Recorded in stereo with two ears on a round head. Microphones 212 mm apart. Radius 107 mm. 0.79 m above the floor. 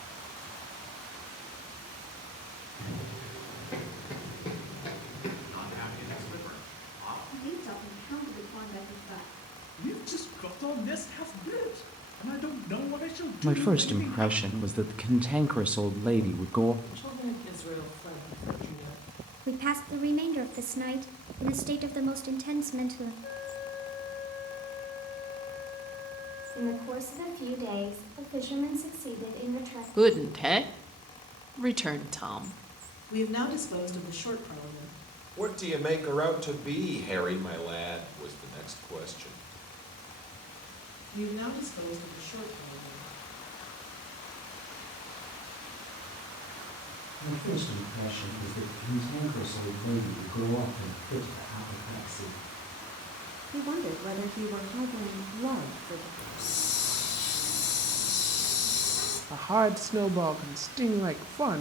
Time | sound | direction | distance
2.8 | running footsteps | centre (ahead or behind) | 4.5 m
5.5 | a man speaking | 55° left (ahead or behind) | 3.5 m
7.3 | a woman speaking | 35° left (ahead or behind) | 5.5 m
9.8 | a man speaking | 40° left (ahead or behind) | 1.2 m
13.4 | a woman speaking | 5° right (ahead or behind) | 0.5 m
16.8 | a woman speaking | 30° left (ahead or behind) | 1.7 m
19.5 | a woman speaking | 40° right (ahead or behind) | 0.8 m
23.2 | a flute | 30° left (ahead or behind) | 1.4 m
26.6 | a woman speaking | 15° right (ahead or behind) | 2 m
30.0 | a woman speaking | 5° right (ahead or behind) | 0.7 m
33.1 | a woman speaking | 70° left (ahead or behind) | 1.8 m
35.4 | a man speaking | centre (ahead or behind) | 2.5 m
41.1 | a woman speaking | 60° left (ahead or behind) | 3.5 m
47.2 | a woman speaking | 60° left (ahead or behind) | 3 m
53.5 | a woman speaking | 25° right (ahead or behind) | 1.4 m
56.2 | a hiss | 65° left (ahead or behind) | 1.1 m
59.3 | a woman speaking | 15° right (ahead or behind) | 0.5 m